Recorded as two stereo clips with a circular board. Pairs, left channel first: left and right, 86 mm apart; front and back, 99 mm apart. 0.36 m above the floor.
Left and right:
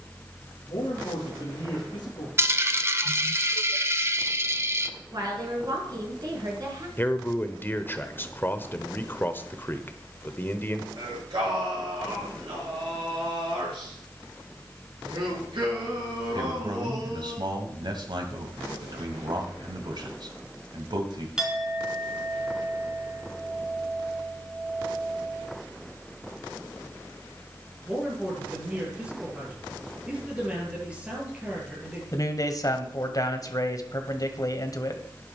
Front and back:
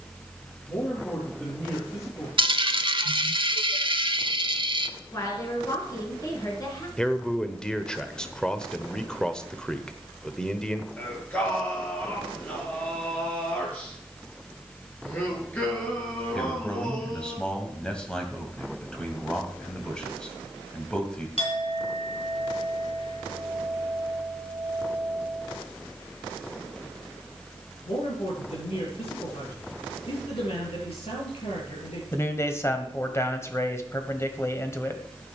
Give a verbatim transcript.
More important than mere physical. While they were walking, they heard the hound. Caribou and deer tracks crossed and recrossed the creek, but the Indian... They were growing in a small nest-like opening between the rock and the bushes, and both feet. More important than mere physical hurt is the demand that a sound character... The noonday sun poured down its rays perpendicularly into it,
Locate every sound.
0.7 s a man speaking: 55° left, 6 m
2.4 s a dropped coin: 150° right, 0.8 m
5.1 s a woman speaking: 50° right, 5 m
7.0 s a man speaking: 70° left, 1.0 m
11.0 s singing: 70° right, 6 m
16.4 s a man speaking: 80° right, 1.9 m
21.4 s a clink: 5° right, 3.5 m
27.9 s a man speaking: 15° right, 6 m
32.1 s a man speaking: 55° left, 1.6 m